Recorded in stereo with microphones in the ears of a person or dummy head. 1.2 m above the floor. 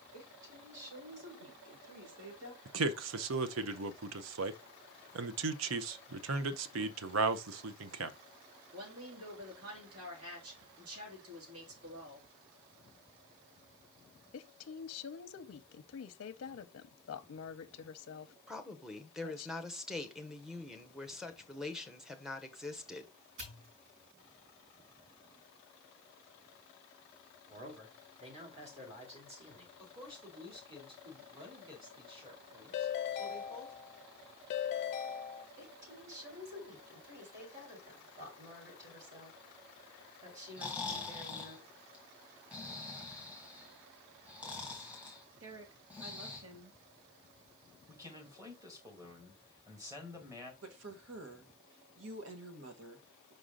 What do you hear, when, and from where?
0.1 s a woman speaking: 65° right (ahead or behind), 5 m; by 2.5 s 70° right (ahead or behind), 3 m
2.6 s a man speaking: 75° right (ahead or behind), 0.5 m
8.7 s a woman speaking: 80° right, 3 m
14.3 s a woman speaking: 65° left (ahead or behind), 0.6 m
18.5 s a woman speaking: 5° right (ahead or behind), 0.9 m
23.4 s a pop: 65° right (ahead or behind), 5 m
27.5 s a man speaking: 35° right (ahead or behind), 2.5 m
29.8 s a woman speaking: 25° right (ahead or behind), 2.5 m
32.7 s a ringtone: 35° left (ahead or behind), 0.5 m
35.6 s a woman speaking: 60° right (ahead or behind), 5.5 m
40.6 s snoring: 5° right (ahead or behind), 1.7 m
45.4 s a woman speaking: 75° right (ahead or behind), 1.3 m
47.9 s a man speaking: 20° right (ahead or behind), 2 m
50.6 s a woman speaking: 75° right (ahead or behind), 1.4 m